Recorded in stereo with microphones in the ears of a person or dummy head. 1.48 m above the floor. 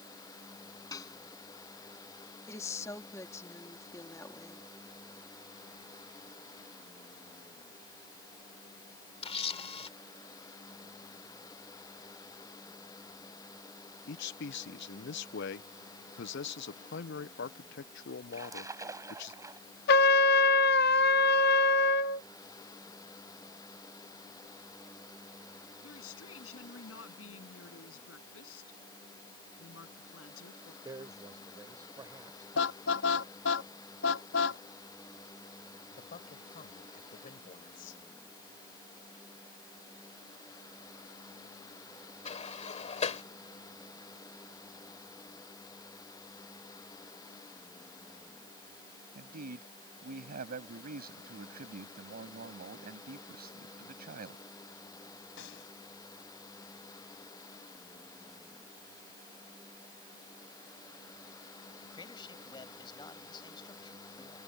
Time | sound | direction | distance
0.9 | a snare drum | 20° left (ahead or behind) | ?
2.5 | a woman speaking | 15° left (ahead or behind) | ?
9.2 | a camera shutter | 30° left (ahead or behind) | ?
14.1 | a man speaking | 60° left (ahead or behind) | ?
18.3 | a splash | 20° right (ahead or behind) | ?
19.9 | a trumpet | 50° left (ahead or behind) | ?
25.8 | a woman speaking | 90° left | ?
30.8 | a man speaking | 20° right (ahead or behind) | ?
32.5 | a car horn | 75° left (ahead or behind) | ?
35.9 | a man speaking | 45° left (ahead or behind) | ?
42.2 | a sliding door | 35° left (ahead or behind) | ?
49.1 | a man speaking | 55° right (ahead or behind) | ?
55.4 | a gunshot | 70° left (ahead or behind) | ?
61.8 | a man speaking | 25° left (ahead or behind) | ?